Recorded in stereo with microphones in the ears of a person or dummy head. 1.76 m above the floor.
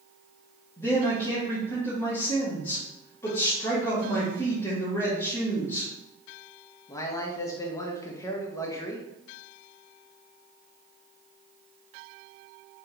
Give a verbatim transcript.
Then I can't repent of my sins, but strike off my feet in the red shoes. My life has been one of comparative luxury.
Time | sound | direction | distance
0.8 | a man speaking | 15° left (ahead or behind) | 1.0 m
6.9 | a man speaking | 20° left (ahead or behind) | 0.6 m